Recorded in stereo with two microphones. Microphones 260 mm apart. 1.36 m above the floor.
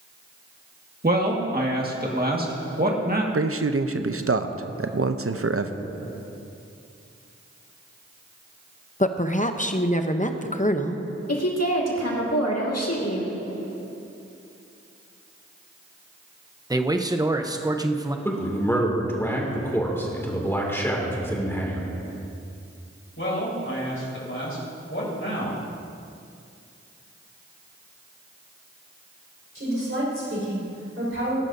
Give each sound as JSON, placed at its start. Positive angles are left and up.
{"t": 1.0, "sound": "a man speaking", "side_deg": -35, "distance_m": 1.6}
{"t": 3.3, "sound": "a man speaking", "side_deg": -60, "distance_m": 0.6}
{"t": 9.0, "sound": "a woman speaking", "side_deg": 30, "distance_m": 0.7}
{"t": 11.3, "sound": "a woman speaking", "side_deg": 70, "distance_m": 1.8}
{"t": 16.7, "sound": "a man speaking", "side_deg": -15, "distance_m": 0.7}
{"t": 18.2, "sound": "a man speaking", "side_deg": 10, "distance_m": 2.0}
{"t": 23.2, "sound": "a man speaking", "side_deg": 50, "distance_m": 4.0}
{"t": 29.6, "sound": "a woman speaking", "side_deg": -55, "distance_m": 4.5}